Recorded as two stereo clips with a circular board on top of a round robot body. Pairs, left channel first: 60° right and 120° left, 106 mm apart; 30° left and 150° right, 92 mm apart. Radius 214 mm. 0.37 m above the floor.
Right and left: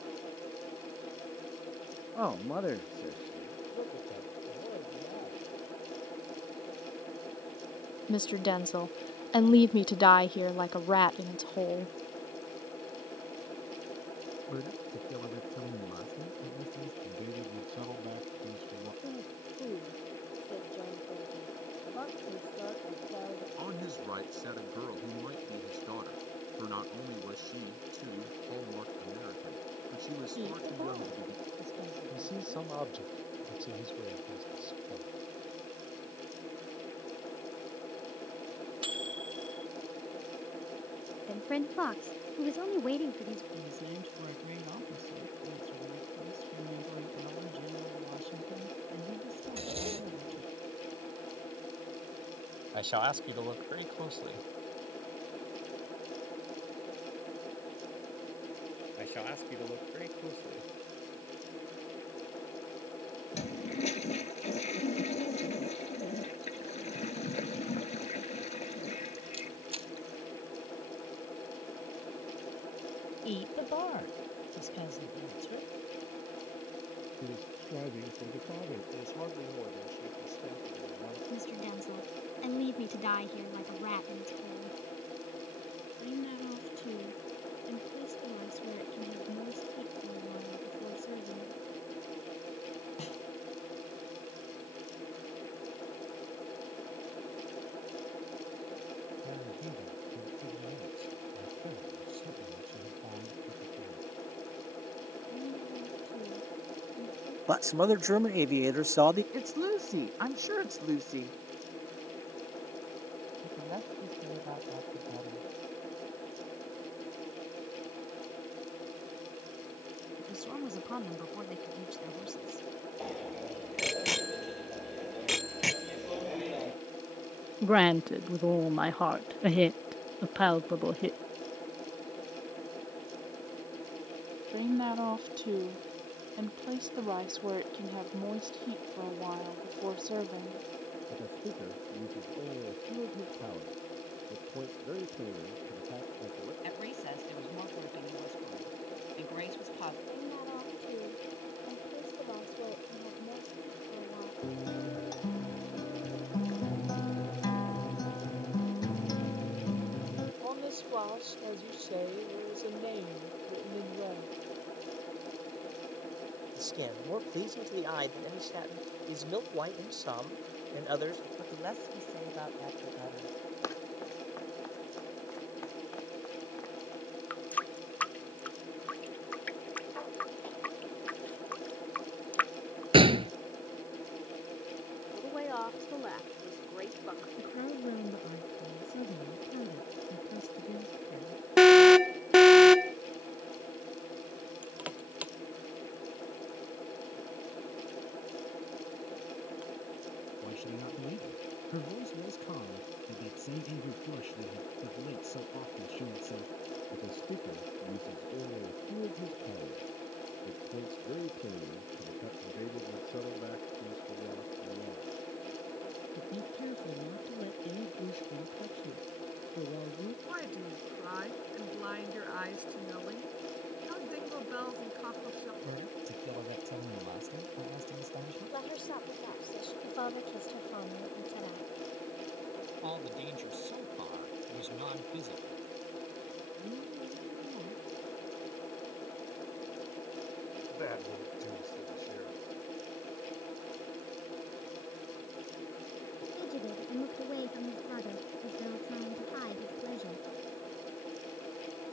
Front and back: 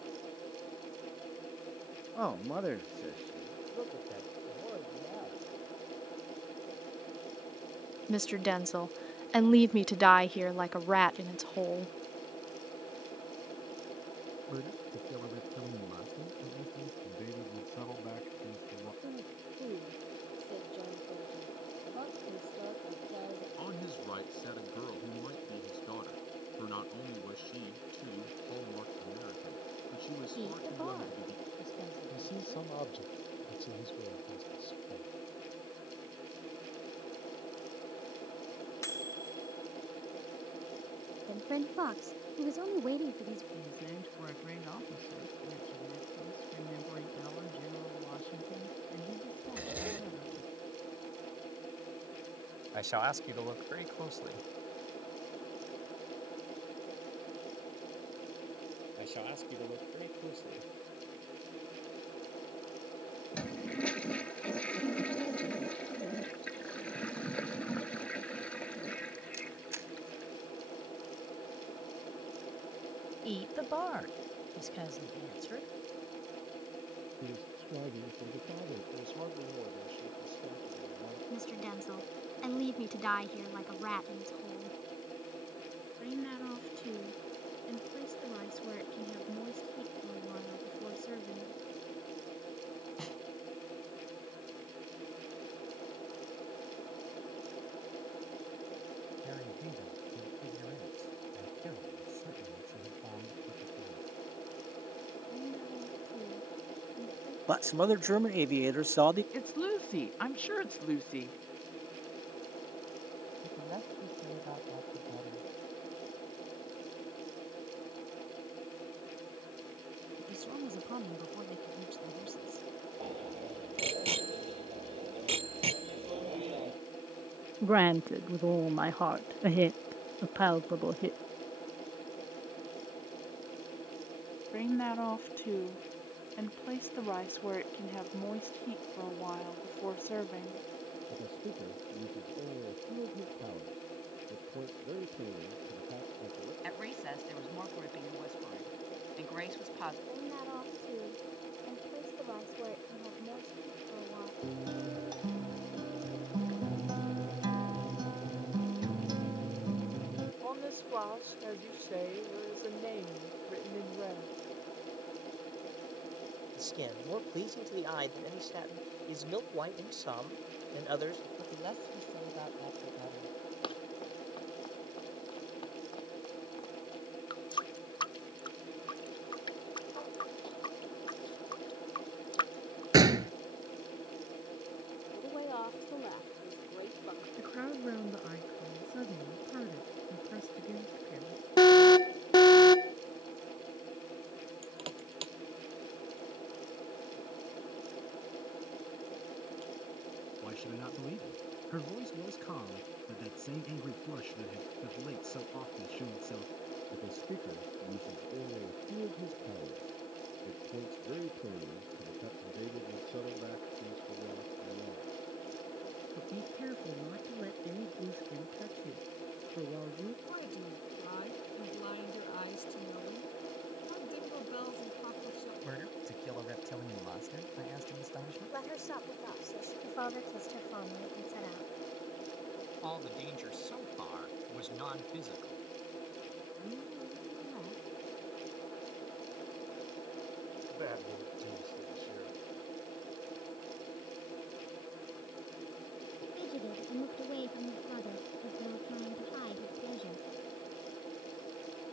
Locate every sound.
2.1 s a man speaking: 105° left; by 5.5 s 60° right
8.1 s a woman speaking: 55° right
14.5 s a man speaking: 110° right
17.0 s a man speaking: 90° left
19.0 s a woman speaking: 135° right
23.6 s a man speaking: 65° left
30.4 s a woman speaking: 115° left
32.1 s a man speaking: 40° left
38.8 s a microwave: 85° left
41.3 s a woman speaking: 135° right
43.5 s a woman speaking: 105° left
49.4 s a zipper: 135° left
52.7 s a man speaking: 160° left
59.0 s a man speaking: 135° right
63.3 s a toilet flushing: 45° right
69.3 s a camera shutter: 150° left
73.2 s a woman speaking: 55° right
77.2 s a man speaking: 140° right
78.9 s a man speaking: 125° right
81.3 s a woman speaking: 55° right
86.0 s a woman speaking: 50° right
93.0 s a snare drum: 55° right
99.2 s a man speaking: 150° left
105.3 s a woman speaking: 35° right
107.5 s a man speaking: 165° left
109.3 s a woman speaking: 95° left
113.4 s a woman speaking: 170° left
120.2 s a woman speaking: 160° right
123.0 s a bicycle bell: 150° right
127.6 s a woman speaking: 165° right
134.5 s a woman speaking: 90° left
141.1 s a man speaking: 170° right
146.6 s a woman speaking: 70° right
150.1 s a woman speaking: 85° right
154.4 s a guitar: 115° right
160.4 s a woman speaking: 145° left
166.6 s a man speaking: 170° left
171.4 s a woman speaking: 170° right
173.6 s running footsteps: straight ahead; by 177.0 s 5° left
177.3 s a running tap: 10° left
182.9 s a gunshot: 160° left
185.1 s a woman speaking: 20° left
187.4 s a woman speaking: 70° right
191.6 s an alarm: 35° left
194.6 s crushing: 165° right
200.4 s a man speaking: 50° right
206.9 s a man speaking: 100° right
212.4 s a man speaking: 115° right
216.2 s a woman speaking: 85° right
220.2 s a woman speaking: 40° left
225.6 s a man speaking: 125° left
228.5 s a woman speaking: 25° right
229.8 s a woman speaking: 25° right
232.8 s a man speaking: 125° left
236.6 s a woman speaking: 115° left
240.7 s a man speaking: 115° right
246.2 s a woman speaking: 5° right